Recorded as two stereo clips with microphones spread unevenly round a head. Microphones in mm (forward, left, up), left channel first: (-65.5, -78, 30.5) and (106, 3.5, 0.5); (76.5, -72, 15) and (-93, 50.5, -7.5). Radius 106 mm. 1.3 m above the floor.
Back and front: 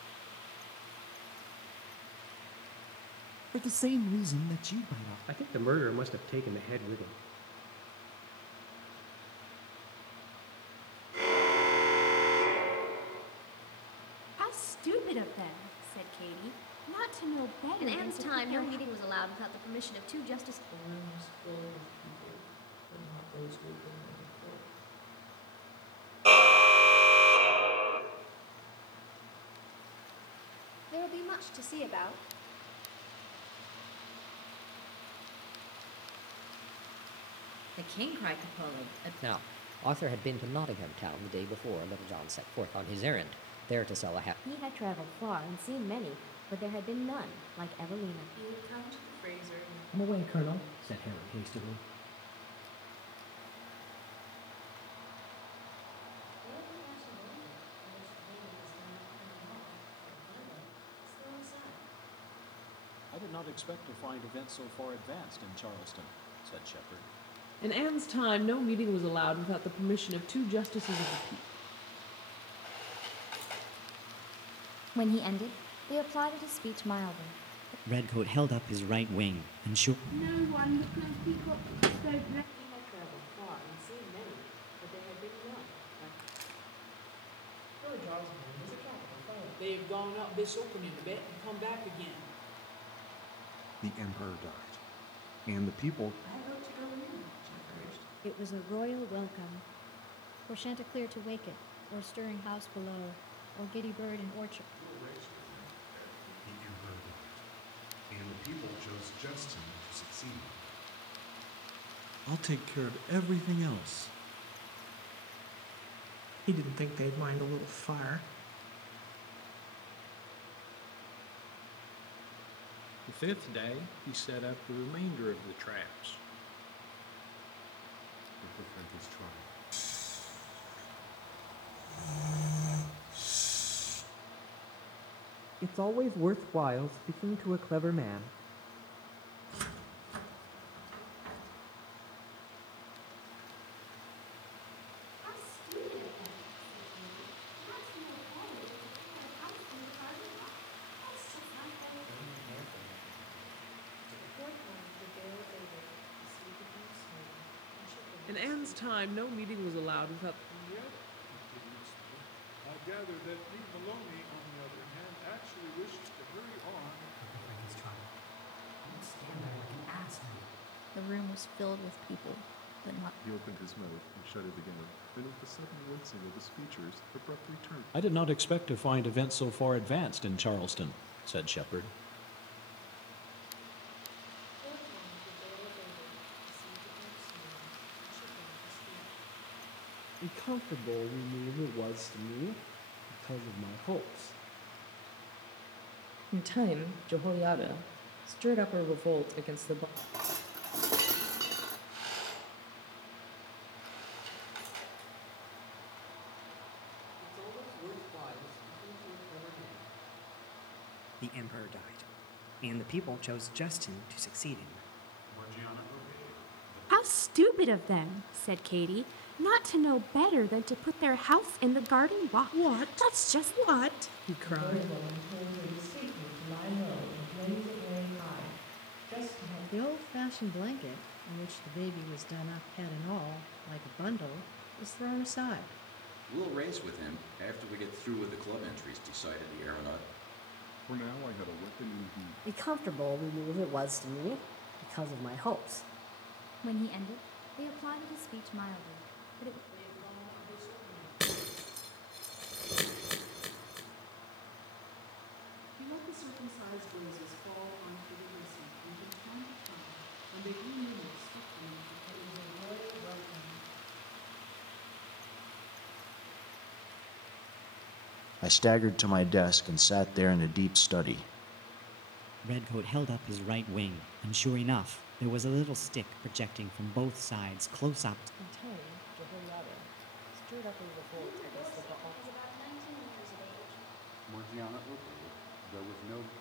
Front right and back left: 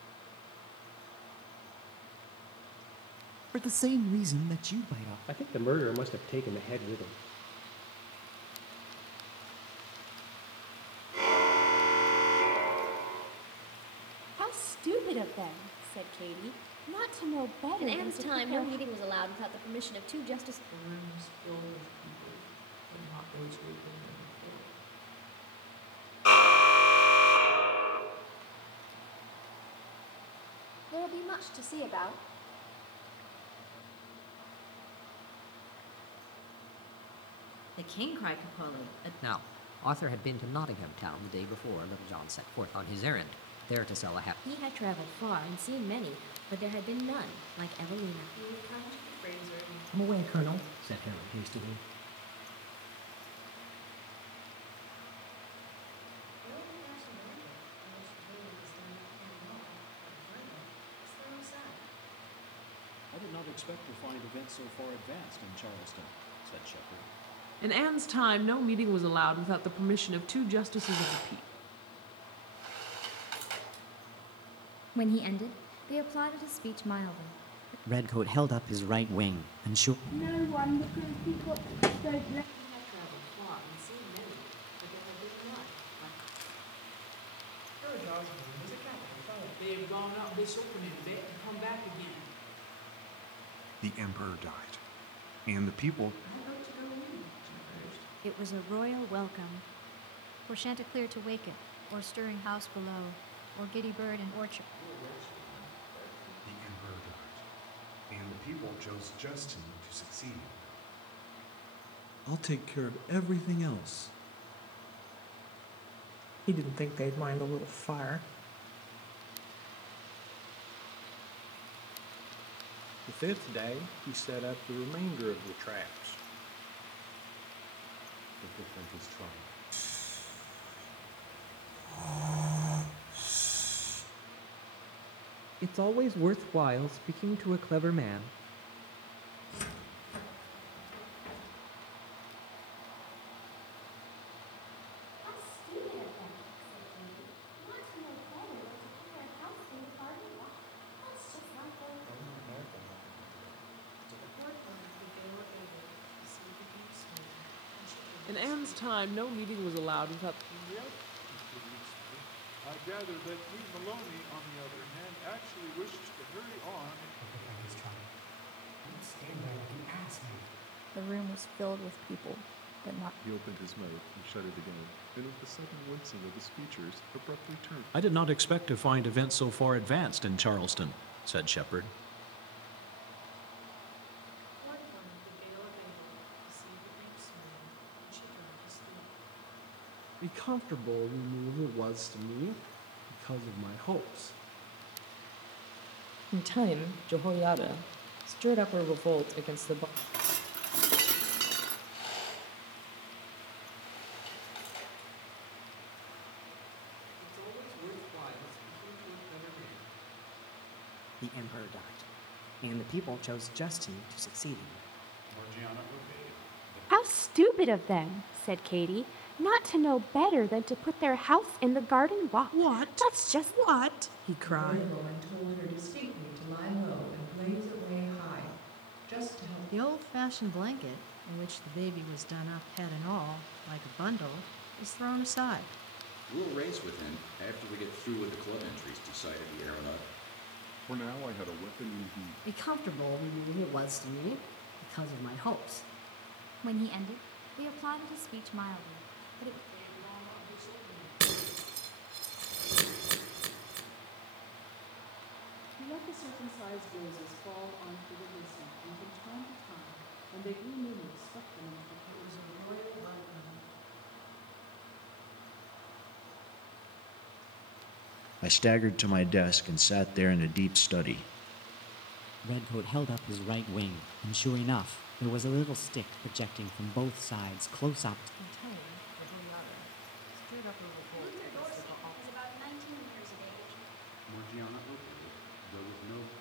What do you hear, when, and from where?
3.5 s a man speaking: 60° left, 0.7 m; by 5.2 s 175° right, 1.1 m
5.3 s a man speaking: 25° left, 1.1 m
11.1 s a car horn: 70° left, 9.5 m
14.4 s a woman speaking: 150° right, 1.9 m
17.8 s a woman speaking: 155° right, 2.5 m
20.7 s a woman speaking: 155° left, 5.5 m
26.2 s a car horn: 30° right, 3.5 m
30.9 s a woman speaking: 105° right, 3 m
37.8 s a woman speaking: straight ahead, 2.5 m
39.2 s a man speaking: 20° right, 0.7 m
44.5 s a woman speaking: 105° left, 1.7 m
48.4 s a woman speaking: 5° left, 5 m
49.9 s a man speaking: 150° left, 1.6 m
56.4 s a woman speaking: 90° left, 7 m
63.1 s a man speaking: 90° right, 1.8 m
67.6 s a woman speaking: 145° left, 0.9 m
70.8 s a rattle: 125° left, 7 m
75.0 s a woman speaking: 85° right, 1.6 m
77.9 s a man speaking: 75° left, 0.6 m
80.0 s a child speaking: 35° left, 0.6 m
82.5 s a woman speaking: 120° left, 4.5 m
86.2 s a pop: 15° right, 7.5 m
87.8 s a woman speaking: 90° left, 5.5 m
89.6 s a woman speaking: 30° right, 5.5 m
93.8 s a man speaking: 130° left, 0.9 m
96.2 s a woman speaking: straight ahead, 6.5 m
98.2 s a woman speaking: 150° left, 1.1 m
100.5 s a woman speaking: 140° left, 0.9 m
104.7 s a man speaking: 20° left, 6 m
106.5 s a man speaking: 170° left, 5 m
112.3 s a man speaking: 5° left, 1.1 m
116.5 s a woman speaking: 45° left, 1.4 m
123.1 s a man speaking: 140° right, 1.3 m
128.4 s a man speaking: 145° right, 2 m
129.7 s snoring: 135° right, 3 m
135.6 s a man speaking: 100° left, 0.7 m
139.5 s a cupboard door: 20° left, 1.4 m
145.2 s a woman speaking: 30° left, 9 m
152.0 s a man speaking: 75° left, 5.5 m
154.4 s a woman speaking: 125° left, 4.5 m
158.3 s a woman speaking: 75° left, 0.7 m
160.5 s a man speaking: 125° right, 3 m
167.2 s a man speaking: 160° right, 6.5 m
170.9 s a woman speaking: 145° right, 0.7 m
173.2 s a man speaking: 170° left, 1.3 m
177.9 s a man speaking: 145° left, 0.8 m
184.6 s a woman speaking: 140° left, 5 m
190.2 s a man speaking: 145° left, 1.0 m
196.3 s a woman speaking: 80° left, 1.2 m
200.0 s dishes clattering: 100° left, 2 m
201.9 s a rattle: 30° left, 8 m
207.2 s a man speaking: 105° left, 5 m
211.2 s a man speaking: 110° right, 1.4 m
215.3 s a man speaking: 170° right, 6.5 m
216.9 s a woman speaking: 60° left, 0.5 m
222.5 s a woman speaking: 160° left, 0.6 m
224.4 s a woman speaking: 105° left, 6 m
229.7 s a woman speaking: 150° left, 1.2 m
236.3 s a man speaking: 5° left, 3 m
240.9 s a man speaking: 130° right, 1.4 m
242.4 s a man speaking: 50° right, 1.3 m
246.6 s a woman speaking: 155° left, 1.7 m
249.7 s a woman speaking: 145° left, 6 m
251.2 s breaking glass: 120° left, 3.5 m
255.8 s a woman speaking: 40° left, 2.5 m
262.1 s a woman speaking: 120° left, 8.5 m
268.4 s a man speaking: 85° right, 0.7 m
272.4 s a man speaking: 25° left, 0.6 m
278.4 s a woman speaking: 25° right, 2.0 m
281.1 s a woman speaking: 145° left, 5.5 m
284.3 s a man speaking: 50° right, 2.5 m